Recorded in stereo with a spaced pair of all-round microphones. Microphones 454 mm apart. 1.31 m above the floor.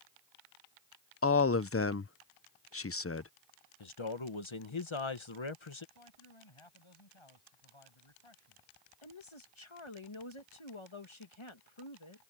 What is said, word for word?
All of them, she said. His daughter was in his eyes the representative. I threw in half a dozen cows to provide the refreshment. And Missus Charlie knows it too, although she can't prove it.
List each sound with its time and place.
1.2 s a man speaking: 30° left (ahead or behind)
3.8 s a man speaking: 75° left (ahead or behind)
6.0 s a man speaking: 85° left
9.0 s a woman speaking: 75° left (ahead or behind)